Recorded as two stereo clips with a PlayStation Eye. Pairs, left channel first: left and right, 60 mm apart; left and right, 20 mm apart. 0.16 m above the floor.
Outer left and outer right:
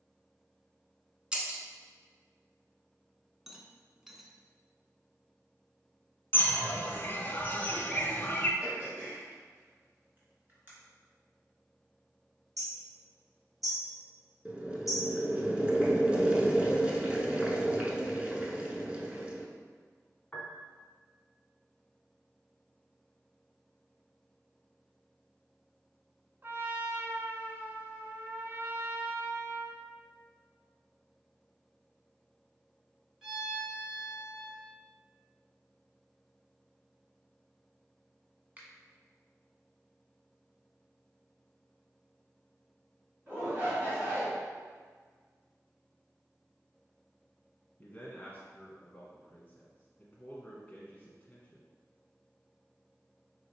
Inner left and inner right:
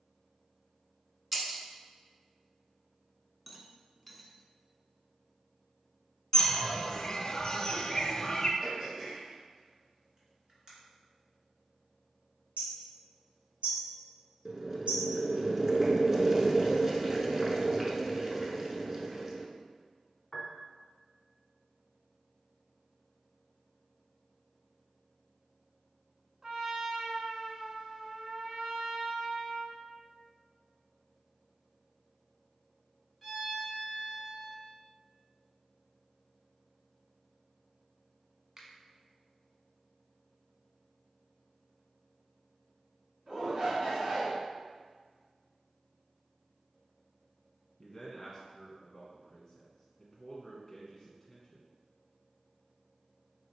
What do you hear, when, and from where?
1.3 s breaking glass: 15° right (ahead or behind), 0.8 m
3.5 s a rattle: 5° right (ahead or behind), 0.6 m
6.3 s a bird: 35° left (ahead or behind), 0.5 m
8.6 s throat clearing: 35° right (ahead or behind), 1.7 m
12.6 s hammering: 75° right (ahead or behind), 1.7 m
14.4 s boiling: 20° right (ahead or behind), 0.7 m
20.3 s a piano: 20° left (ahead or behind), 0.5 m
26.4 s a trumpet: 35° right (ahead or behind), 0.6 m
33.2 s a violin: 5° right (ahead or behind), 1.4 m
38.6 s a finger snap: 25° right (ahead or behind), 1.0 m
43.3 s a shout: 35° right (ahead or behind), 1.8 m
47.8 s a man speaking: 25° left (ahead or behind), 1.4 m